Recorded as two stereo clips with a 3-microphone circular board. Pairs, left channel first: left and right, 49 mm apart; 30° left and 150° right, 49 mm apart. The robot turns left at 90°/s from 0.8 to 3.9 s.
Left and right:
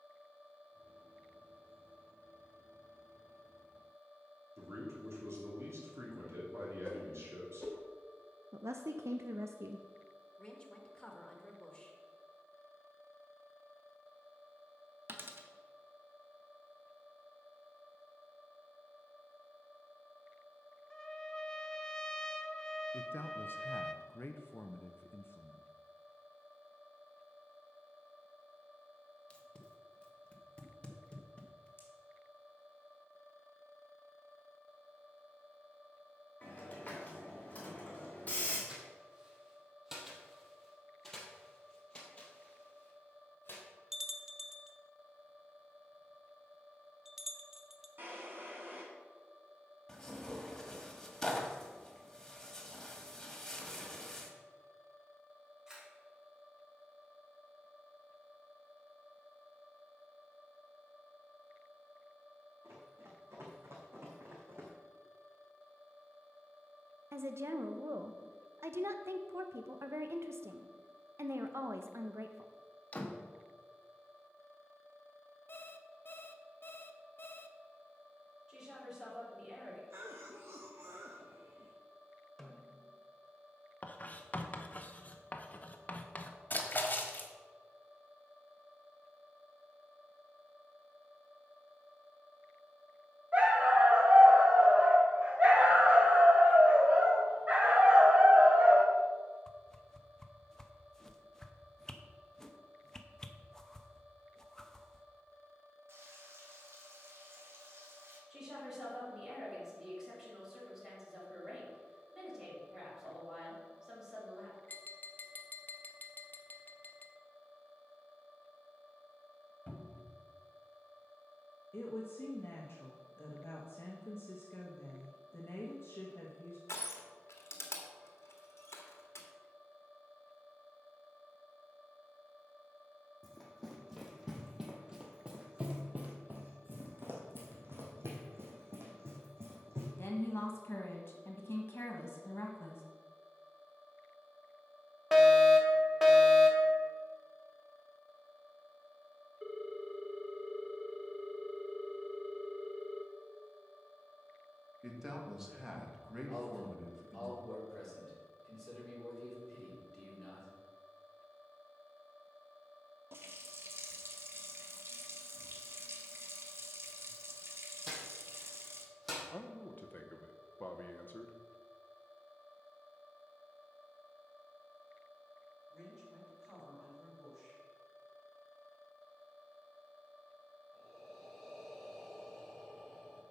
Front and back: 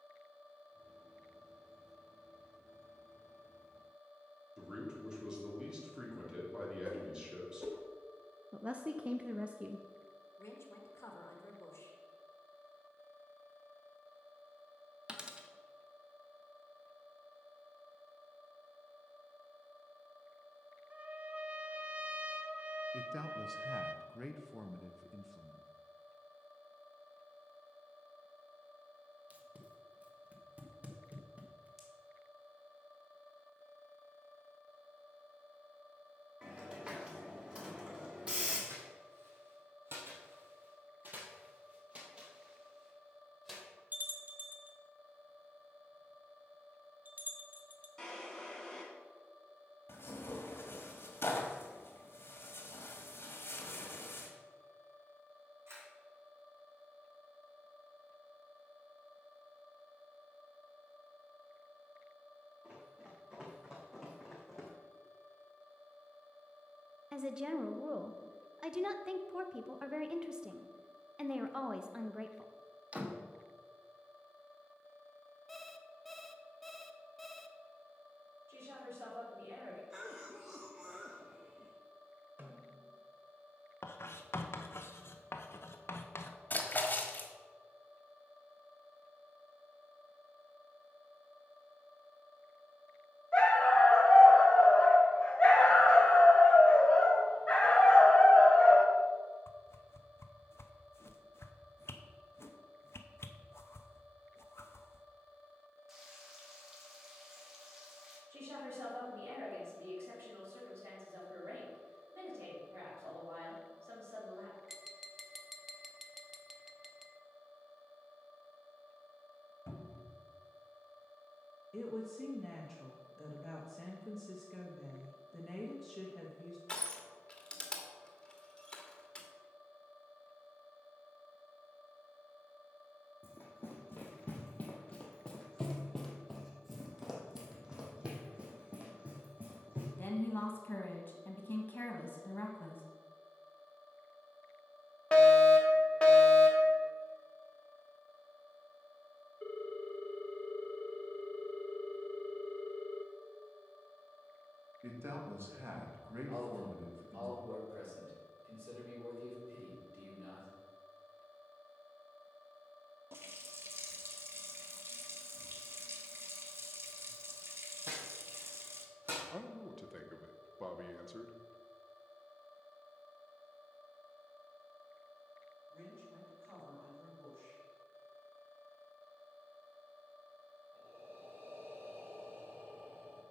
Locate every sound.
4.6 s a man speaking: 75° right, 3 m
6.8 s a whoosh: 155° left, 1.5 m
8.5 s a woman speaking: 85° right, 0.5 m
10.4 s a woman speaking: 20° left, 1.7 m
15.1 s a dropped coin: 90° right, 1.0 m
20.9 s a trumpet: 160° left, 0.6 m
22.9 s a man speaking: 120° left, 0.6 m
29.3 s tape being pulled: 155° left, 1.2 m
31.8 s a pop: 125° left, 2.5 m
36.4 s a hiss: 145° left, 3 m
38.7 s footsteps: 155° right, 3 m; by 43.6 s 125° left, 2.5 m
43.9 s a bell: 170° right, 0.8 m
48.0 s a drawer: 45° right, 2.5 m
49.9 s tearing paper: 15° left, 1.6 m
55.7 s a camera shutter: 165° right, 3.5 m
62.6 s running footsteps: 85° right, 3.5 m; by 64.7 s 55° right, 3 m
67.1 s a woman speaking: 80° right, 0.8 m
72.9 s a door slam: 150° left, 1.1 m
75.5 s an alarm clock: 115° left, 0.7 m
78.5 s a woman speaking: 170° right, 4.5 m
79.9 s a cough: 70° right, 1.0 m
82.4 s a snare drum: 170° left, 1.5 m
83.8 s writing: 40° left, 0.8 m
86.5 s a splash: 60° left, 1.3 m
93.3 s a dog barking: 35° right, 1.5 m
99.5 s a whoosh: 15° left, 0.6 m
105.9 s frying: 70° right, 2 m
108.3 s a woman speaking: 170° right, 5 m
114.7 s tapping: 130° left, 0.8 m
119.7 s a cupboard door: 30° left, 1.7 m
121.7 s a woman speaking: 120° left, 1.2 m
126.7 s crushing: 100° left, 1.4 m
133.2 s running footsteps: 5° left, 2 m; by 139.9 s 100° right, 2.5 m
140.0 s a woman speaking: 70° left, 1.5 m
145.1 s a fire alarm: 10° right, 1.7 m
149.4 s a ringtone: 5° right, 0.9 m
154.8 s a man speaking: 170° right, 1.9 m
156.3 s a man speaking: 170° left, 4 m
163.1 s a running tap: 120° right, 0.9 m
167.9 s footsteps: 175° right, 3 m; by 169.2 s straight behind, 3.5 m
169.3 s a man speaking: 120° left, 0.9 m
175.7 s a woman speaking: straight behind, 4.5 m
180.7 s breathing: 175° left, 2.0 m